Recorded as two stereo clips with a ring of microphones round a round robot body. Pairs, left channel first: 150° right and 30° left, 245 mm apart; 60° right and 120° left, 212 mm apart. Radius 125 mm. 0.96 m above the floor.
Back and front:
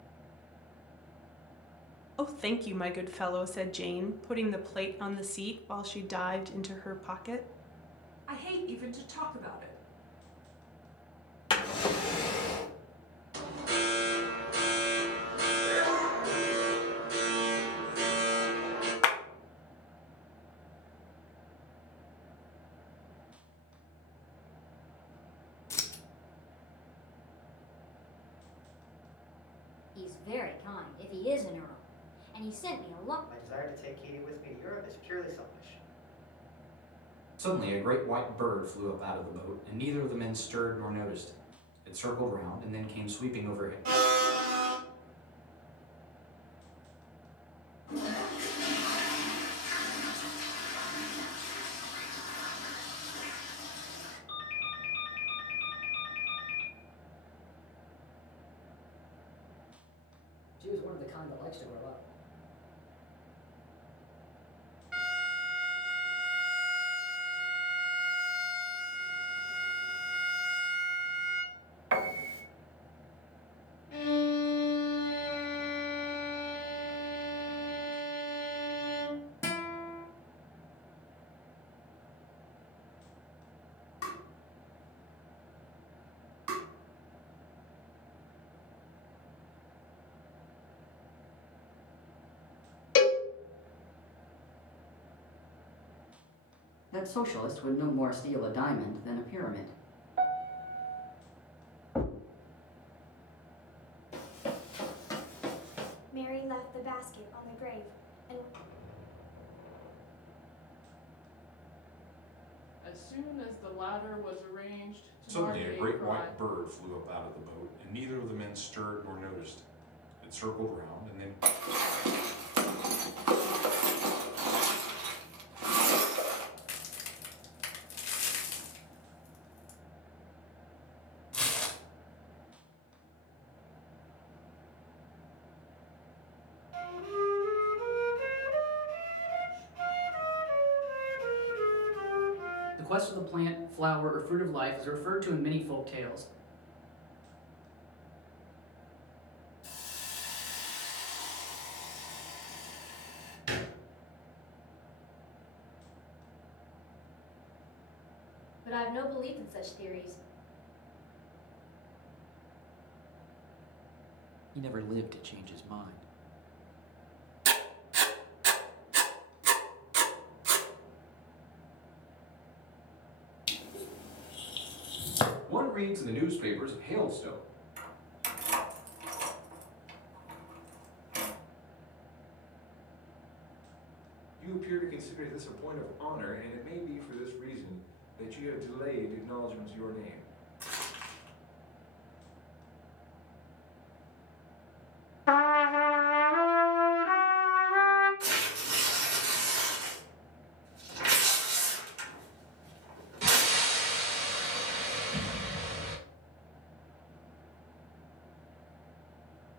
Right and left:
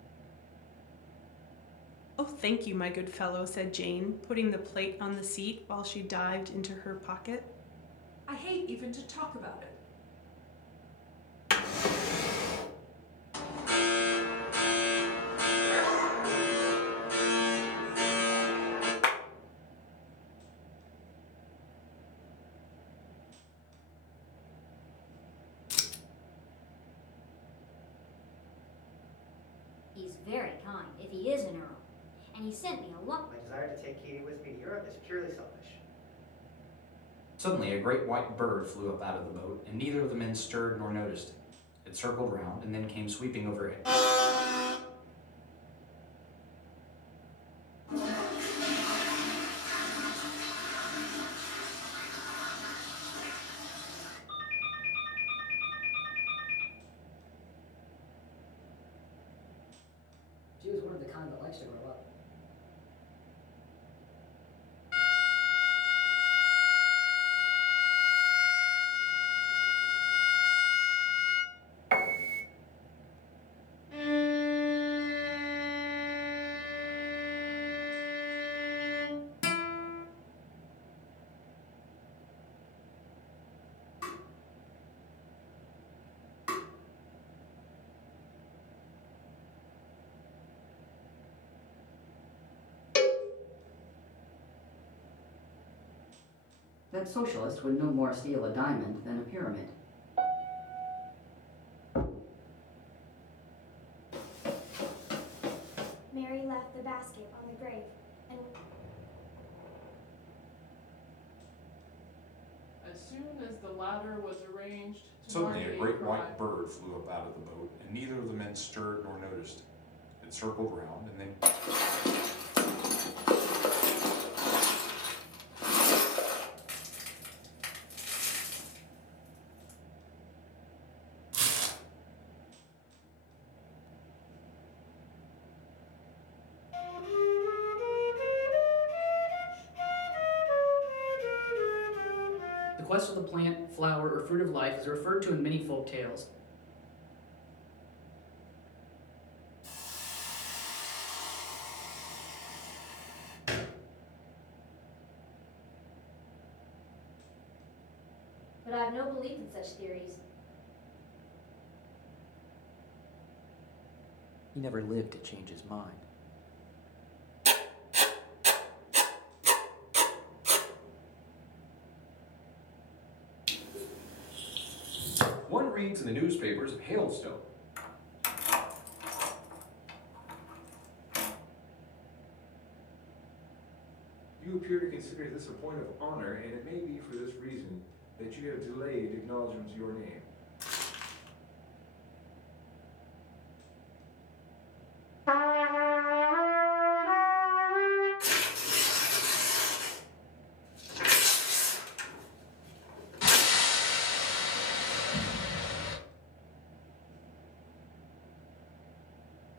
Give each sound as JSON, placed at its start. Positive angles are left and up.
{"t": 2.2, "sound": "a woman speaking", "azimuth_deg": -60, "distance_m": 0.5}
{"t": 8.3, "sound": "a woman speaking", "azimuth_deg": 45, "distance_m": 2.0}
{"t": 11.5, "sound": "a drawer", "azimuth_deg": -85, "distance_m": 0.7}
{"t": 13.3, "sound": "an alarm", "azimuth_deg": 15, "distance_m": 1.6}
{"t": 19.0, "sound": "a clap", "azimuth_deg": -115, "distance_m": 0.7}
{"t": 25.7, "sound": "scissors", "azimuth_deg": -70, "distance_m": 0.5}
{"t": 29.9, "sound": "a woman speaking", "azimuth_deg": -95, "distance_m": 0.9}
{"t": 33.3, "sound": "a man speaking", "azimuth_deg": -145, "distance_m": 1.7}
{"t": 37.4, "sound": "a man speaking", "azimuth_deg": 35, "distance_m": 2.0}
{"t": 43.9, "sound": "a blender", "azimuth_deg": 35, "distance_m": 1.4}
{"t": 47.9, "sound": "a toilet flushing", "azimuth_deg": -130, "distance_m": 1.9}
{"t": 54.3, "sound": "a ringtone", "azimuth_deg": -120, "distance_m": 1.9}
{"t": 60.6, "sound": "a man speaking", "azimuth_deg": -95, "distance_m": 1.7}
{"t": 64.9, "sound": "a violin", "azimuth_deg": -55, "distance_m": 0.7}
{"t": 71.9, "sound": "a piano", "azimuth_deg": 75, "distance_m": 0.8}
{"t": 73.9, "sound": "a violin", "azimuth_deg": -155, "distance_m": 1.0}
{"t": 79.4, "sound": "a guitar", "azimuth_deg": -70, "distance_m": 0.9}
{"t": 84.0, "sound": "tapping", "azimuth_deg": -125, "distance_m": 1.4}
{"t": 86.5, "sound": "tapping", "azimuth_deg": 35, "distance_m": 1.8}
{"t": 93.0, "sound": "a cowbell", "azimuth_deg": -110, "distance_m": 1.3}
{"t": 96.9, "sound": "a man speaking", "azimuth_deg": -155, "distance_m": 1.8}
{"t": 100.2, "sound": "a piano", "azimuth_deg": 65, "distance_m": 0.5}
{"t": 102.0, "sound": "a thud", "azimuth_deg": -65, "distance_m": 1.1}
{"t": 104.1, "sound": "running footsteps", "azimuth_deg": -90, "distance_m": 1.5}
{"t": 106.1, "sound": "a woman speaking", "azimuth_deg": -140, "distance_m": 1.5}
{"t": 108.5, "sound": "a squeak", "azimuth_deg": -135, "distance_m": 2.0}
{"t": 112.8, "sound": "a woman speaking", "azimuth_deg": -130, "distance_m": 0.7}
{"t": 115.3, "sound": "a man speaking", "azimuth_deg": 50, "distance_m": 1.4}
{"t": 121.4, "sound": "dishes clattering", "azimuth_deg": 10, "distance_m": 1.0}
{"t": 126.6, "sound": "a crack", "azimuth_deg": -145, "distance_m": 1.3}
{"t": 131.3, "sound": "tearing paper", "azimuth_deg": 125, "distance_m": 0.5}
{"t": 136.7, "sound": "a flute", "azimuth_deg": 0, "distance_m": 0.9}
{"t": 142.8, "sound": "a man speaking", "azimuth_deg": -5, "distance_m": 1.4}
{"t": 149.6, "sound": "a hiss", "azimuth_deg": -120, "distance_m": 1.5}
{"t": 153.5, "sound": "a thud", "azimuth_deg": 50, "distance_m": 1.0}
{"t": 158.7, "sound": "a woman speaking", "azimuth_deg": -155, "distance_m": 1.6}
{"t": 164.6, "sound": "a man speaking", "azimuth_deg": 20, "distance_m": 0.6}
{"t": 167.4, "sound": "writing", "azimuth_deg": 65, "distance_m": 0.5}
{"t": 173.5, "sound": "crushing", "azimuth_deg": 140, "distance_m": 0.6}
{"t": 175.5, "sound": "a man speaking", "azimuth_deg": 45, "distance_m": 1.7}
{"t": 177.8, "sound": "keys jangling", "azimuth_deg": -30, "distance_m": 0.9}
{"t": 184.4, "sound": "a man speaking", "azimuth_deg": -140, "distance_m": 1.8}
{"t": 190.6, "sound": "crumpling", "azimuth_deg": -50, "distance_m": 1.1}
{"t": 195.3, "sound": "a trumpet", "azimuth_deg": -130, "distance_m": 0.6}
{"t": 198.2, "sound": "tearing paper", "azimuth_deg": 0, "distance_m": 1.8}
{"t": 203.2, "sound": "breathing", "azimuth_deg": -35, "distance_m": 1.2}